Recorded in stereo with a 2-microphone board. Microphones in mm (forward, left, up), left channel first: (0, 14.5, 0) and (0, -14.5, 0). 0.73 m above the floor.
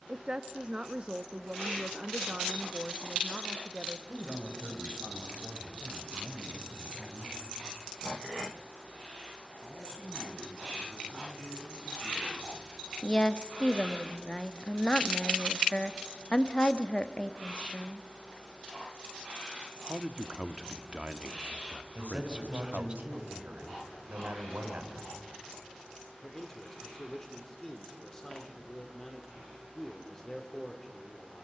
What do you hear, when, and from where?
0.1 s a woman speaking: 30° right (ahead or behind), 0.8 m
4.1 s a man speaking: 35° left (ahead or behind), 4 m
9.6 s a man speaking: 25° left (ahead or behind), 7 m
13.0 s a woman speaking: 30° left (ahead or behind), 1.0 m
19.9 s a man speaking: 25° right (ahead or behind), 1.1 m
21.9 s a man speaking: 75° right (ahead or behind), 4.5 m
26.2 s a man speaking: 15° left (ahead or behind), 1.8 m